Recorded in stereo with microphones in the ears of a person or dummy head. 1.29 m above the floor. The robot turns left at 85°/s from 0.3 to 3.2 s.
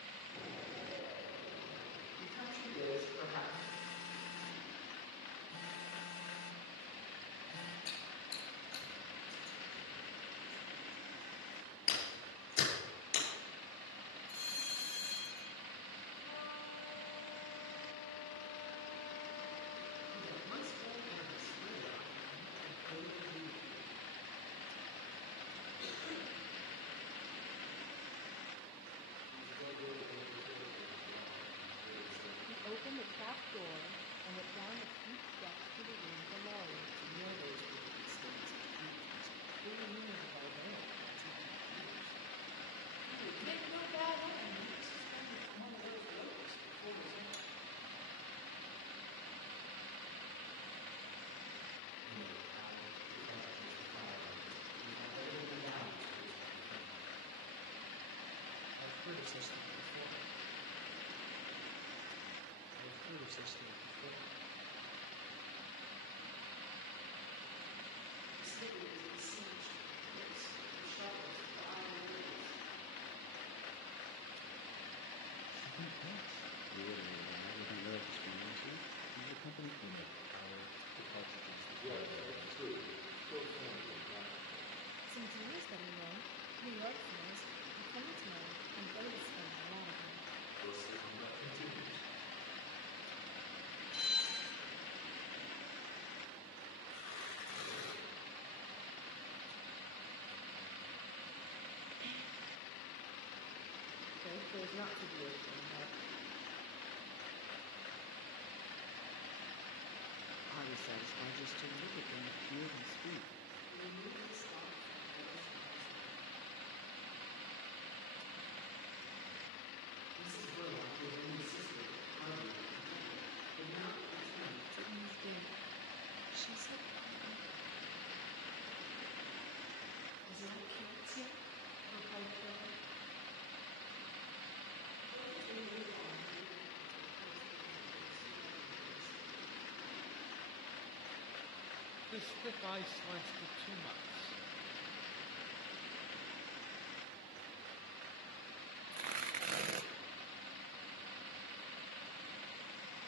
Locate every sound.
0.3 s an explosion: 10° left, 2.5 m; by 2.1 s 140° right, 2.5 m
2.2 s a woman speaking: 145° left, 8 m; by 3.4 s 60° left, 8 m
3.5 s a phone buzzing: 65° left (ahead or behind), 2 m
7.9 s chewing: 80° left, 6.5 m
14.3 s a bell: 10° left (ahead or behind), 4 m
16.2 s a trumpet: 80° left, 5.5 m
20.1 s a woman speaking: 80° left, 7.5 m
25.8 s a cough: 45° left (ahead or behind), 6.5 m
29.3 s a man speaking: 75° right (ahead or behind), 5 m
32.5 s a woman speaking: 5° right (ahead or behind), 0.7 m
37.0 s a man speaking: 40° right (ahead or behind), 1.1 m
43.1 s a woman speaking: 75° left (ahead or behind), 3 m
47.3 s cutlery clinking: 75° right (ahead or behind), 1.6 m
52.1 s a man speaking: 75° right (ahead or behind), 6 m
58.7 s a man speaking: 80° right, 1.0 m
62.7 s a man speaking: 50° right (ahead or behind), 0.7 m
68.4 s a woman speaking: 70° right (ahead or behind), 5 m
75.5 s a man speaking: 55° left (ahead or behind), 0.6 m
79.8 s a man speaking: 50° left (ahead or behind), 1.2 m
81.8 s a man speaking: 10° right (ahead or behind), 3.5 m
85.1 s a woman speaking: 35° right (ahead or behind), 0.6 m
90.6 s a man speaking: 80° left, 4 m
93.9 s a bell: 5° right (ahead or behind), 2 m
96.9 s tearing paper: 85° left, 7 m
102.0 s whispering: 55° right (ahead or behind), 0.5 m
104.2 s a woman speaking: 15° left (ahead or behind), 1.1 m
110.5 s a woman speaking: 70° left (ahead or behind), 0.5 m
113.7 s a man speaking: 80° left, 4.5 m
120.2 s a man speaking: 85° left, 4 m
124.7 s a woman speaking: 70° right (ahead or behind), 0.9 m
130.3 s a woman speaking: 10° left (ahead or behind), 2.5 m
135.1 s a woman speaking: 65° right (ahead or behind), 5.5 m
142.1 s a man speaking: 5° right (ahead or behind), 0.6 m
148.9 s tearing paper: 45° right (ahead or behind), 0.6 m